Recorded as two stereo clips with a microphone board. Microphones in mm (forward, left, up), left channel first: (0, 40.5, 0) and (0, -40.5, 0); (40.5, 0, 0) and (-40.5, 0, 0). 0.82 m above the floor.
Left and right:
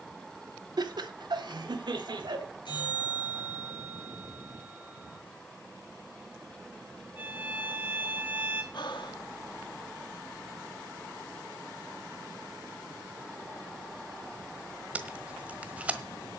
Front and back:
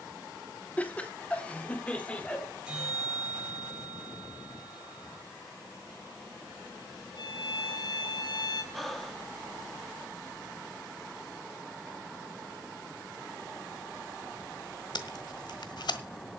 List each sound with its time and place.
0.8 s laughter: 70° right, 1.6 m; by 2.5 s 75° right, 2.5 m
2.6 s a bell: 100° left, 5 m
7.2 s a violin: 20° right, 3 m
8.7 s breathing: 90° left, 1.3 m
14.9 s tape being pulled: 15° right, 1.4 m